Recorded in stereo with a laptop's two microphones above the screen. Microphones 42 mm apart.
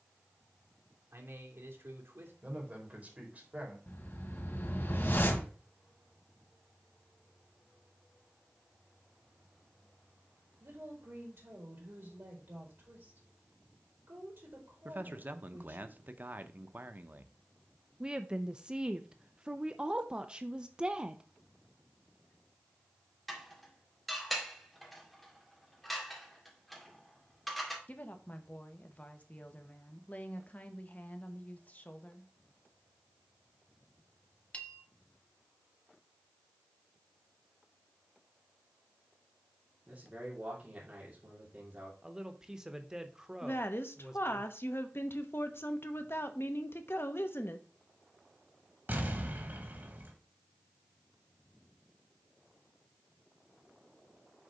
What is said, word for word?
I may, it is true, twist. None of them could speak Spanish. Little green toad whose leg doth twist. Go to the corner. Professor Zeppelin glanced at the guide inquiringly. We have been deceived, for we all thought she was dead. Give it up, my boy, advised the elder man, laying a kindly hand on the youth's shoulder. This very walking at night is one of the things I would... A little piece of a dead crow. That is twice you have been to Fort Sumter without meaning to go, isn't it?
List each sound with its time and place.
1.1 s a man speaking: 80° right, 2.5 m
2.4 s a man speaking: 35° right (ahead or behind), 3.5 m
3.9 s a whoosh: 60° left (ahead or behind), 1.9 m
10.6 s a woman speaking: 60° right (ahead or behind), 4 m
14.8 s a man speaking: 50° right (ahead or behind), 0.7 m
18.0 s a woman speaking: 20° right (ahead or behind), 0.7 m
23.3 s dishes clattering: 5° left (ahead or behind), 2 m
27.9 s a woman speaking: 40° left (ahead or behind), 1.3 m
34.5 s a bell: 30° left (ahead or behind), 1.5 m
39.9 s a man speaking: 30° right (ahead or behind), 3 m
42.0 s a man speaking: 15° right (ahead or behind), 0.7 m
43.4 s a woman speaking: 65° left (ahead or behind), 0.9 m
48.9 s an explosion: 50° right (ahead or behind), 1.4 m